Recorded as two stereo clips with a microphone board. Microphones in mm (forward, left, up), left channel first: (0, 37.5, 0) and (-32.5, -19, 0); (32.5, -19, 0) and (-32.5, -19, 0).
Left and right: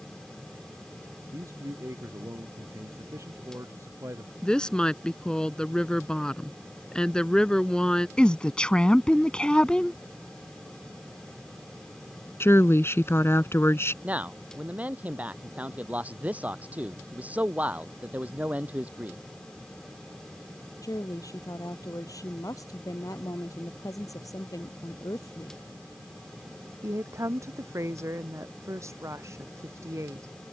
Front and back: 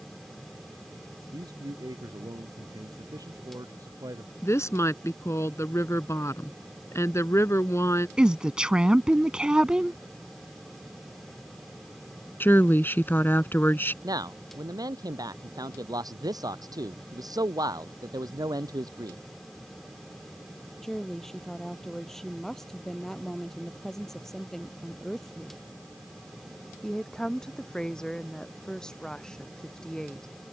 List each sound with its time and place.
1.3 s a man speaking: 165° right
4.4 s a woman speaking: 15° right
8.2 s a woman speaking: 120° left
12.4 s a woman speaking: 40° left
14.0 s a man speaking: 175° left
20.8 s a woman speaking: 85° left
26.8 s a woman speaking: 80° right